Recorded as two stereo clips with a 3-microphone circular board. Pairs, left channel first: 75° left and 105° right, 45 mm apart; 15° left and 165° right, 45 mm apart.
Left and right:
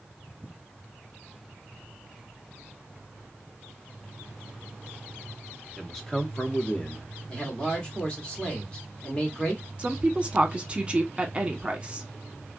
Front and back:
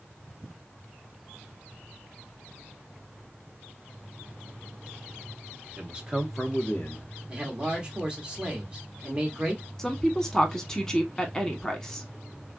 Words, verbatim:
It must come from within. They had a large force of slaves and made great... Some people's talk is too cheap at any price.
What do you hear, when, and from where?
5.8 s a man speaking: 155° left, 0.7 m; by 7.1 s 20° left, 0.7 m
7.3 s a man speaking: 135° left, 1.4 m
9.8 s a woman speaking: 50° right, 0.8 m